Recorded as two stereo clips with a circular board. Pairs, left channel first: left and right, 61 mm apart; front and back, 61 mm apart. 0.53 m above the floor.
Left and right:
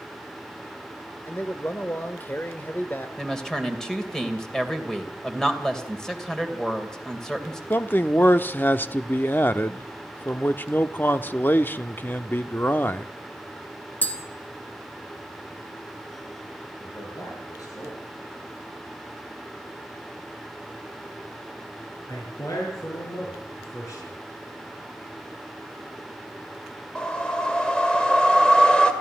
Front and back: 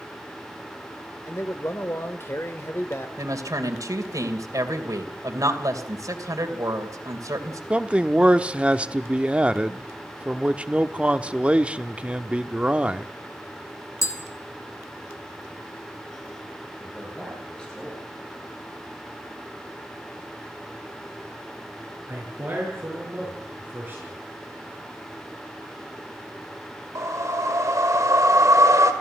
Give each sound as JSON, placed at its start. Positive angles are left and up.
{"t": 1.3, "sound": "a man speaking", "azimuth_deg": 40, "distance_m": 1.8}
{"t": 3.2, "sound": "a woman speaking", "azimuth_deg": 170, "distance_m": 2.5}
{"t": 7.7, "sound": "a man speaking", "azimuth_deg": 120, "distance_m": 0.9}
{"t": 14.0, "sound": "tapping", "azimuth_deg": 35, "distance_m": 2.5}
{"t": 16.8, "sound": "a man speaking", "azimuth_deg": 75, "distance_m": 9.0}
{"t": 22.1, "sound": "a man speaking", "azimuth_deg": 120, "distance_m": 7.5}
{"t": 26.9, "sound": "a whoosh", "azimuth_deg": 165, "distance_m": 2.0}